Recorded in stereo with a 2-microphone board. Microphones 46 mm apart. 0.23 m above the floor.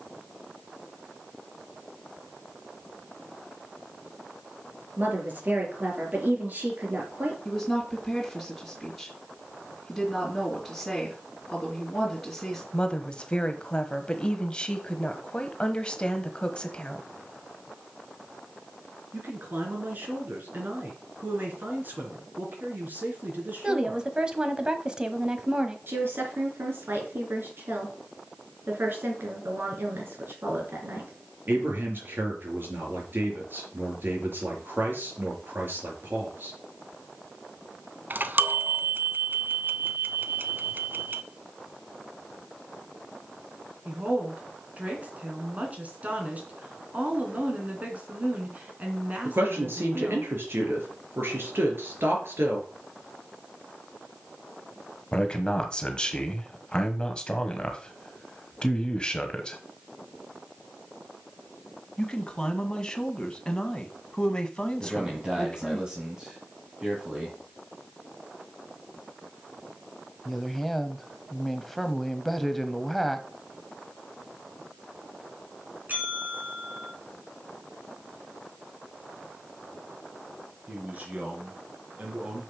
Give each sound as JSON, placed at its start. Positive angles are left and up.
{"t": 5.0, "sound": "a woman speaking", "side_deg": -45, "distance_m": 3.5}
{"t": 7.5, "sound": "a woman speaking", "side_deg": 5, "distance_m": 3.0}
{"t": 12.7, "sound": "a woman speaking", "side_deg": 20, "distance_m": 1.2}
{"t": 19.1, "sound": "a man speaking", "side_deg": -50, "distance_m": 3.0}
{"t": 23.6, "sound": "a woman speaking", "side_deg": -20, "distance_m": 1.0}
{"t": 25.9, "sound": "a woman speaking", "side_deg": -55, "distance_m": 3.5}
{"t": 31.5, "sound": "a man speaking", "side_deg": -55, "distance_m": 4.5}
{"t": 38.1, "sound": "a chime", "side_deg": -50, "distance_m": 0.7}
{"t": 43.9, "sound": "a woman speaking", "side_deg": -35, "distance_m": 3.0}
{"t": 49.2, "sound": "a woman speaking", "side_deg": -65, "distance_m": 3.5}
{"t": 55.1, "sound": "a man speaking", "side_deg": 20, "distance_m": 1.1}
{"t": 62.0, "sound": "a man speaking", "side_deg": 15, "distance_m": 1.6}
{"t": 64.8, "sound": "a man speaking", "side_deg": -20, "distance_m": 1.9}
{"t": 70.2, "sound": "a woman speaking", "side_deg": 5, "distance_m": 1.0}
{"t": 75.9, "sound": "a bell", "side_deg": -40, "distance_m": 3.0}
{"t": 80.7, "sound": "a man speaking", "side_deg": -40, "distance_m": 3.0}